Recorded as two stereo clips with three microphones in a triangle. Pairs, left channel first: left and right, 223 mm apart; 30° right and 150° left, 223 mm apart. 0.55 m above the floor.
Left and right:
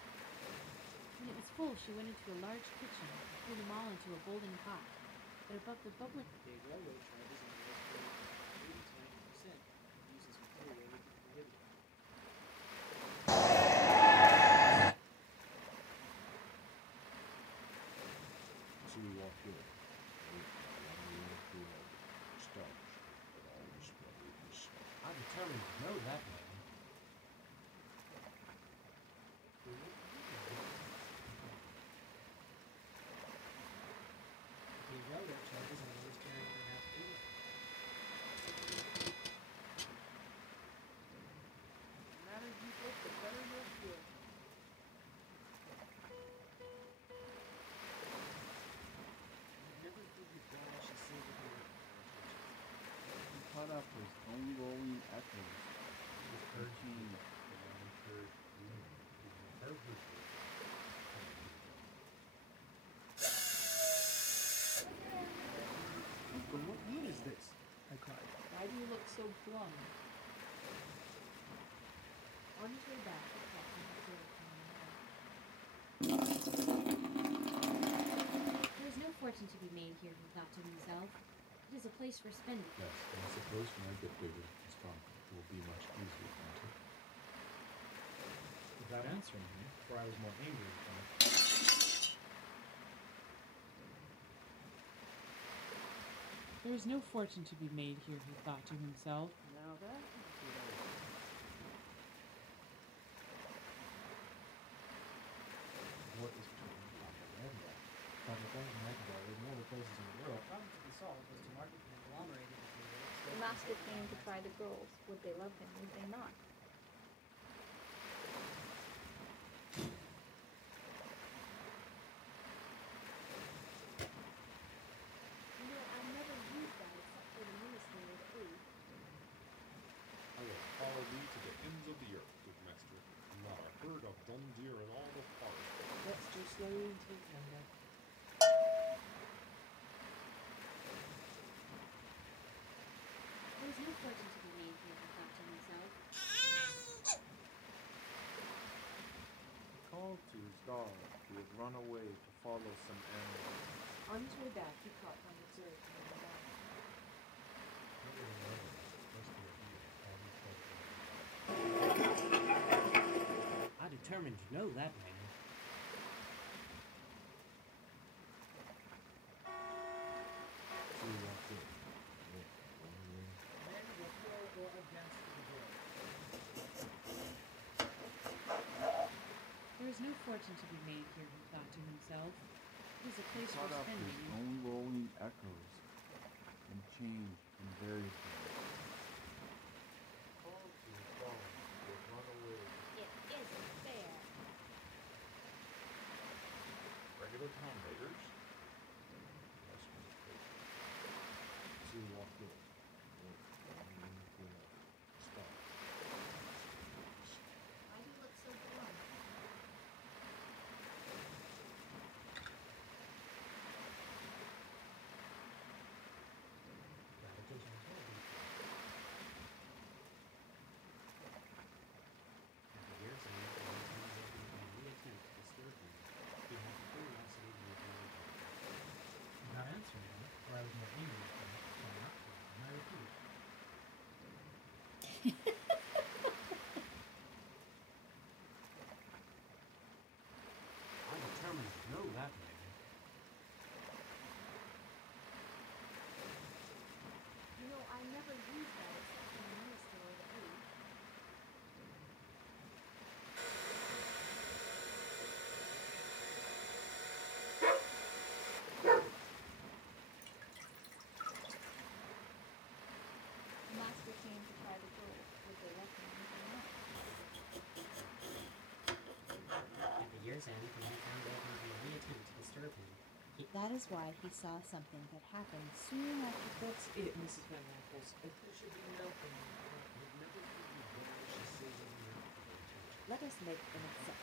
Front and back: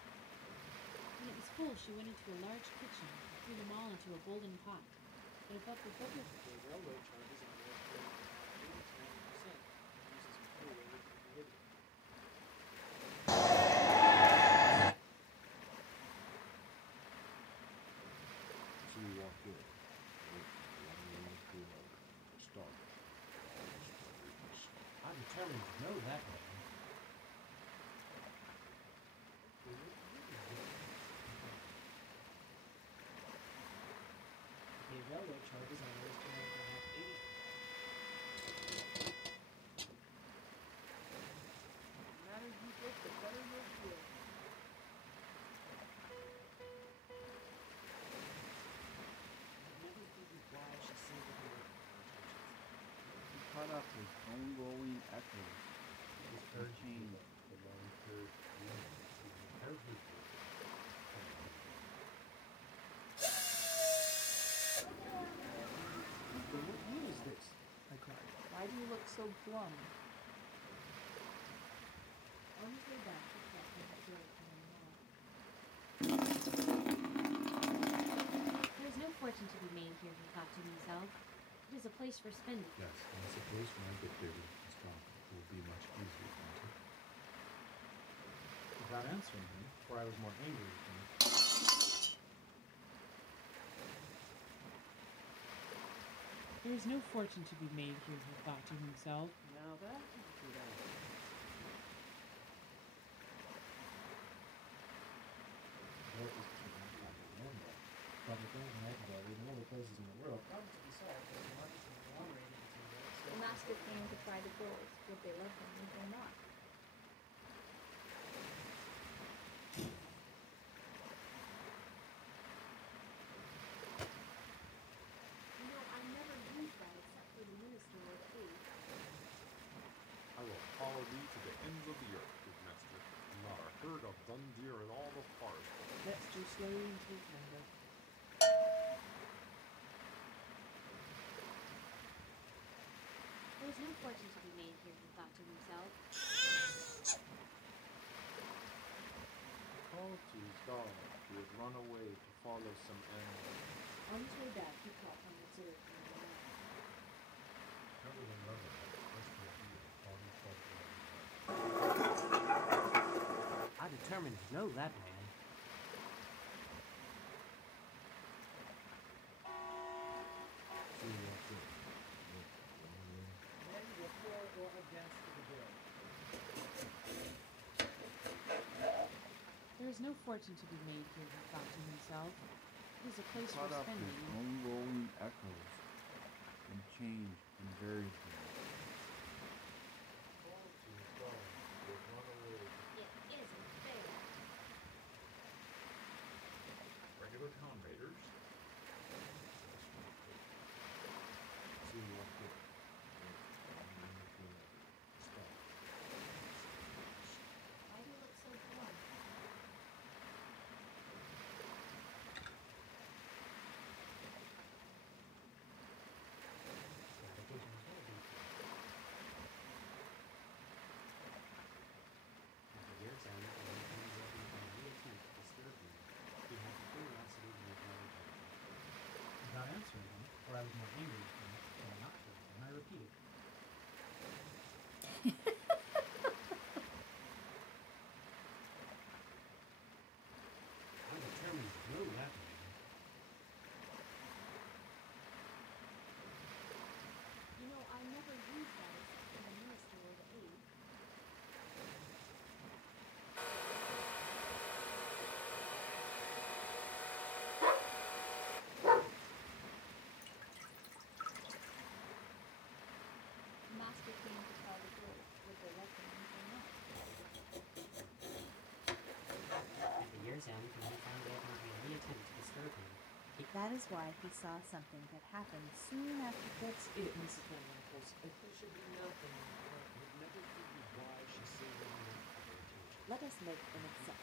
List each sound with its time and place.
1.2 s a woman speaking: 10° left, 0.9 m
6.3 s a man speaking: 55° left, 1.0 m
13.3 s a shout: 30° left, 0.6 m
18.9 s a man speaking: 50° left, 0.8 m
25.0 s a man speaking: 130° left, 1.1 m
29.4 s a man speaking: 65° right, 1.5 m
34.8 s a man speaking: 85° right, 2.0 m
36.2 s a violin: 120° right, 1.5 m
38.4 s tape being pulled: 85° left, 0.8 m
42.1 s a woman speaking: 155° right, 0.8 m
46.1 s a piano: 110° right, 1.7 m
49.6 s a man speaking: 90° right, 2 m
53.3 s a man speaking: 70° left, 0.7 m
56.2 s a man speaking: 60° right, 1.8 m
63.2 s a drill: 100° right, 2 m
64.8 s a sneeze: 100° right, 0.7 m
66.3 s a man speaking: 20° left, 0.7 m
68.5 s a woman speaking: 135° right, 1.0 m
72.6 s a woman speaking: 25° right, 1.4 m
76.0 s a splash: 110° right, 1.0 m
78.8 s a woman speaking: 115° right, 1.5 m
82.8 s a man speaking: 35° right, 1.3 m
88.8 s a man speaking: 100° right, 1.4 m
91.2 s breaking glass: 85° left, 0.6 m
96.6 s a woman speaking: 50° right, 0.7 m
99.4 s a woman speaking: 135° right, 0.8 m
106.1 s a man speaking: 175° right, 1.4 m
110.5 s a man speaking: 10° left, 1.8 m
113.3 s a woman speaking: 5° right, 1.8 m
119.7 s a camera shutter: 5° right, 1.1 m
124.0 s a gunshot: 55° left, 1.3 m
125.6 s a woman speaking: 30° right, 1.3 m
130.4 s a man speaking: 105° right, 1.0 m
136.0 s a woman speaking: 165° right, 1.2 m
138.4 s a bell: 20° right, 0.8 m
143.6 s a woman speaking: 55° left, 1.1 m
146.1 s a baby crying: 170° left, 1.0 m
149.7 s a man speaking: 20° left, 1.0 m
154.1 s a woman speaking: 175° right, 1.6 m
158.0 s a man speaking: 130° right, 1.9 m
161.5 s dishes clattering: 45° left, 0.6 m
163.8 s a man speaking: 105° right, 0.8 m
169.4 s a buzzer: 85° right, 1.9 m
170.9 s a man speaking: 35° right, 1.0 m
173.6 s a man speaking: 80° right, 1.8 m
176.3 s chopping: 165° right, 0.7 m
179.8 s a woman speaking: 95° right, 0.9 m
183.3 s a man speaking: 140° right, 0.6 m
190.3 s a man speaking: 155° right, 1.9 m
193.0 s a woman speaking: 35° right, 1.0 m
197.2 s a man speaking: 10° right, 1.9 m
201.8 s a man speaking: 30° right, 1.2 m
207.9 s a woman speaking: 100° right, 2.5 m
212.3 s cutlery clinking: 65° right, 1.1 m
217.2 s a man speaking: 75° right, 1.6 m
222.7 s a man speaking: 100° right, 1.1 m
229.4 s a man speaking: 80° right, 1.9 m
235.0 s a giggle: 130° right, 0.8 m
241.1 s a man speaking: 165° right, 1.7 m
247.6 s a woman speaking: 25° right, 1.2 m
253.4 s a hair dryer: 115° right, 0.5 m
257.6 s a dog barking: 140° right, 1.4 m
260.2 s dripping: 105° right, 2.5 m
263.7 s a woman speaking: 30° left, 1.1 m
266.9 s chopping: 75° right, 0.7 m
270.0 s a man speaking: 95° right, 2 m
273.5 s a woman speaking: 85° left, 0.6 m
276.6 s a woman speaking: 75° right, 1.3 m
278.4 s a woman speaking: 95° right, 2 m
279.9 s a man speaking: 75° right, 1.4 m
283.1 s a woman speaking: 105° left, 0.8 m